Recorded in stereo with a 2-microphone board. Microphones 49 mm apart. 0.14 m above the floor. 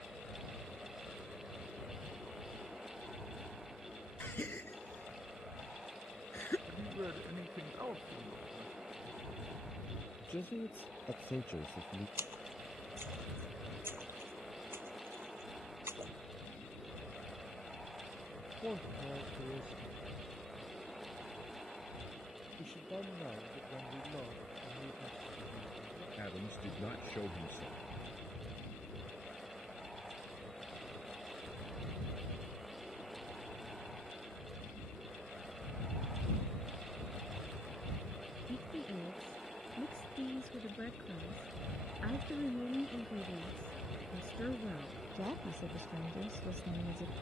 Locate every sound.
4.2 s a gasp: 50° left (ahead or behind)
6.7 s a man speaking: 75° right (ahead or behind)
10.2 s a man speaking: 50° left (ahead or behind)
12.2 s a splash: 65° right (ahead or behind)
18.6 s a man speaking: 20° right (ahead or behind)
22.6 s a man speaking: 10° left (ahead or behind)
26.2 s a man speaking: 55° left (ahead or behind)
38.5 s a woman speaking: 25° left (ahead or behind)
45.1 s a woman speaking: 70° right (ahead or behind)